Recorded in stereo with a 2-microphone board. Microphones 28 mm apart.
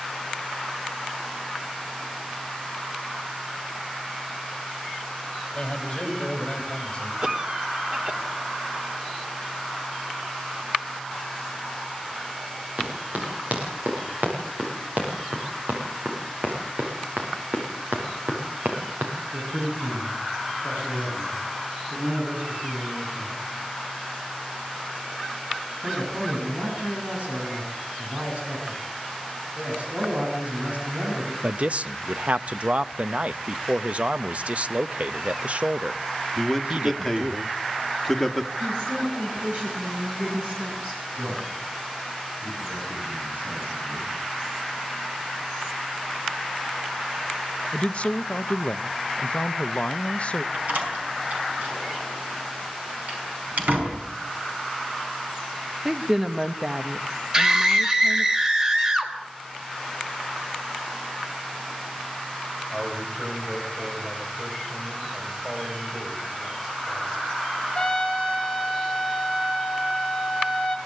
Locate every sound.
5.5 s a man speaking: 25° left (ahead or behind), 6 m
7.2 s a cough: 35° right (ahead or behind), 2.5 m
12.8 s running footsteps: 60° right (ahead or behind), 8 m; by 19.1 s 75° right (ahead or behind), 5 m
19.3 s a man speaking: 75° right (ahead or behind), 9.5 m
25.8 s a man speaking: 50° right (ahead or behind), 7 m
31.4 s a man speaking: 50° right (ahead or behind), 0.7 m
36.4 s a man speaking: 5° left (ahead or behind), 1.4 m
38.6 s a woman speaking: 55° right (ahead or behind), 9 m
41.1 s a man speaking: 75° right (ahead or behind), 9.5 m
47.7 s a man speaking: 50° left (ahead or behind), 0.7 m
50.5 s a door slam: 65° right (ahead or behind), 5 m
55.9 s a woman speaking: 20° right (ahead or behind), 1.0 m
57.3 s a scream: 30° right (ahead or behind), 4 m
62.7 s a man speaking: 10° right (ahead or behind), 5 m
67.8 s a trumpet: 15° left (ahead or behind), 4 m